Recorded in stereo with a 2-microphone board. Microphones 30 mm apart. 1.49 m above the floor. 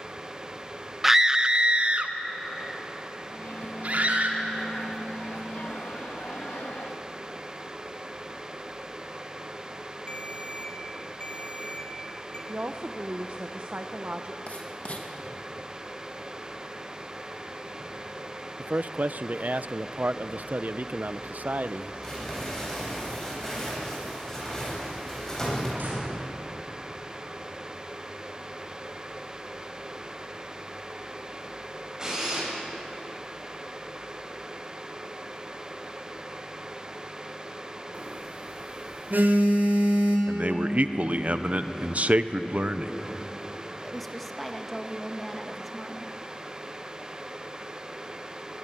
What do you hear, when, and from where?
1.0 s a scream: 10° right (ahead or behind), 0.6 m; by 4.3 s 55° right (ahead or behind), 3.5 m
3.3 s a microwave: 75° left (ahead or behind), 1.6 m
10.1 s a ringtone: 35° left (ahead or behind), 4 m
12.5 s a woman speaking: 50° right (ahead or behind), 1.0 m
14.5 s writing: 50° left (ahead or behind), 2.5 m
18.6 s a man speaking: 55° right (ahead or behind), 0.5 m
22.0 s crumpling: 20° left (ahead or behind), 9.5 m
25.8 s a door slam: 75° right (ahead or behind), 9.5 m
32.0 s a drill: 15° right (ahead or behind), 10 m
37.9 s a phone buzzing: 75° right (ahead or behind), 5 m
40.3 s a man speaking: 50° right (ahead or behind), 1.0 m
43.8 s a woman speaking: centre (ahead or behind), 1.8 m